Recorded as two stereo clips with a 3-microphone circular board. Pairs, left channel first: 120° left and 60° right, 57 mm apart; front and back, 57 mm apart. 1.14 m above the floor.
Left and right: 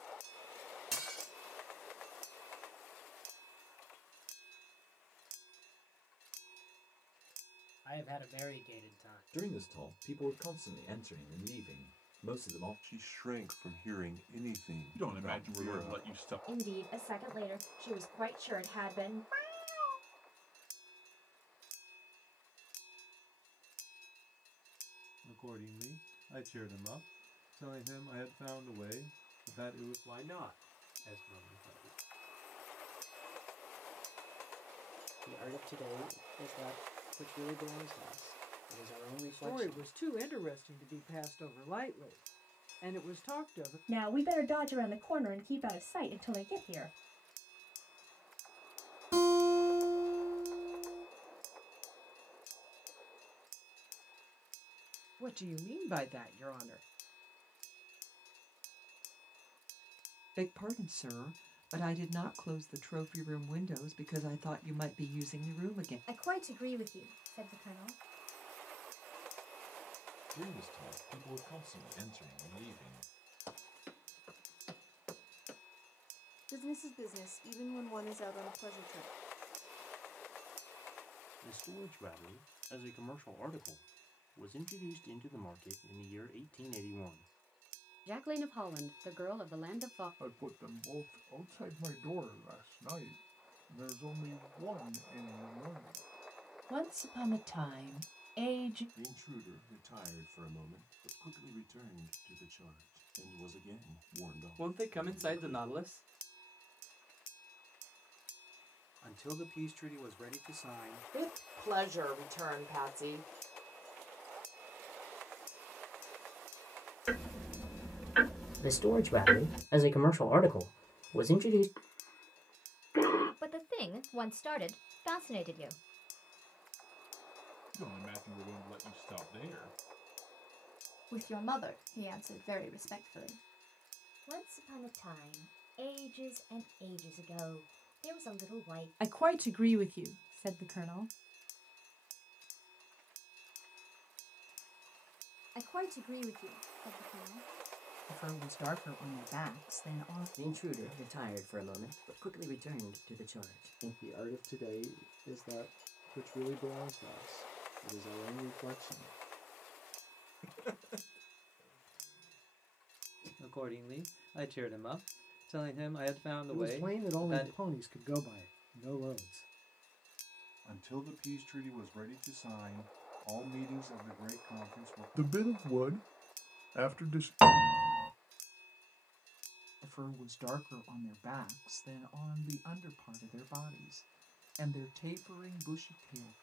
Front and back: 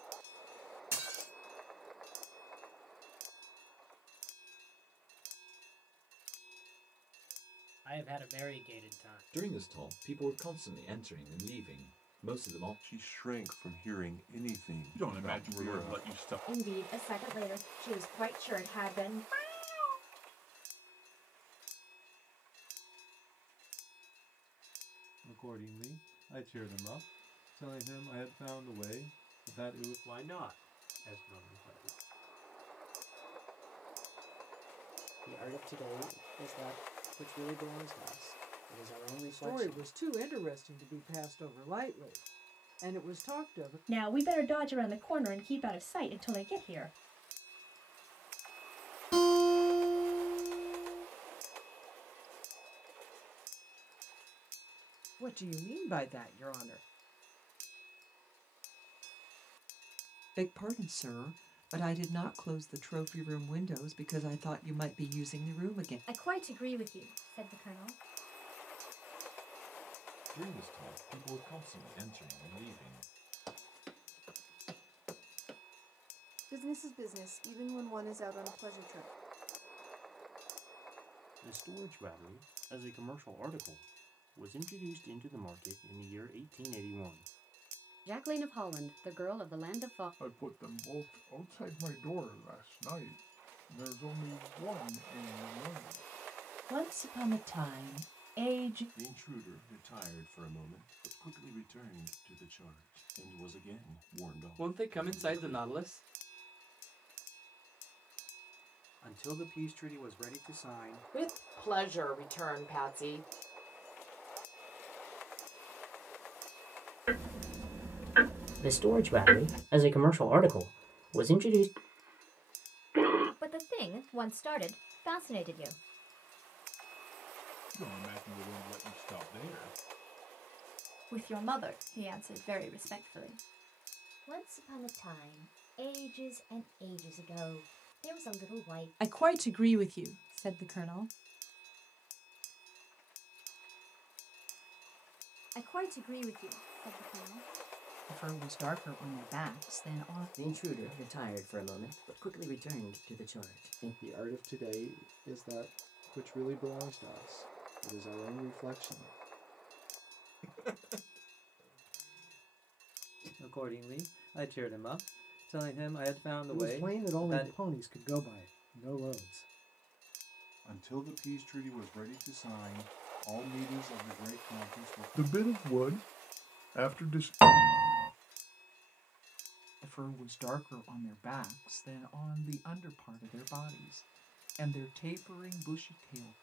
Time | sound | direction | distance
0.9 | dishes clattering | 145° right | 1.0 m
7.8 | a man speaking | 120° left | 0.7 m
9.3 | a man speaking | 130° left | 0.7 m
12.8 | a man speaking | 45° right | 0.7 m
14.9 | a man speaking | 120° right | 0.7 m
16.5 | a woman speaking | 45° right | 1.2 m
19.3 | a cat meowing | 70° right | 0.9 m
25.2 | a man speaking | 55° right | 1.4 m
30.1 | a man speaking | 40° right | 1.2 m
35.3 | a man speaking | 10° left | 0.9 m
39.3 | a woman speaking | 175° right | 0.6 m
43.9 | a woman speaking | 90° right | 1.1 m
49.1 | a guitar | 65° right | 1.3 m
55.2 | a woman speaking | straight ahead | 0.6 m
60.4 | a woman speaking | 90° right | 0.6 m
66.1 | a woman speaking | 60° right | 1.2 m
70.3 | a man speaking | 45° left | 1.0 m
73.5 | running footsteps | 85° right | 1.3 m
76.5 | a woman speaking | 150° left | 0.5 m
81.4 | a man speaking | 170° left | 0.7 m
88.1 | a woman speaking | 120° right | 0.7 m
90.2 | a man speaking | 40° right | 0.7 m
96.7 | a woman speaking | 130° right | 1.2 m
99.0 | a man speaking | 65° right | 1.1 m
104.6 | a man speaking | 115° right | 1.0 m
109.0 | a man speaking | 30° left | 0.7 m
111.1 | a woman speaking | 60° right | 1.1 m
117.1 | ticking | 150° right | 0.9 m
118.6 | a man speaking | 140° left | 0.8 m
121.8 | a cough | 140° left | 0.7 m
123.4 | a woman speaking | 55° left | 0.7 m
127.7 | a man speaking | 35° left | 1.0 m
131.1 | a woman speaking | 125° left | 0.8 m
134.3 | a woman speaking | 10° right | 0.9 m
139.0 | a woman speaking | 95° right | 0.5 m
145.6 | a woman speaking | 45° right | 0.8 m
148.1 | a woman speaking | 80° left | 0.7 m
150.4 | a man speaking | 25° right | 0.8 m
154.0 | a man speaking | 140° left | 0.5 m
160.4 | laughter | 115° left | 0.8 m
163.4 | a man speaking | 10° left | 0.7 m
166.5 | a man speaking | 20° left | 0.6 m
170.7 | a man speaking | 15° right | 0.9 m
175.2 | a man speaking | 35° right | 0.6 m
177.4 | a piano | 125° right | 0.6 m
179.8 | a woman speaking | 60° right | 0.7 m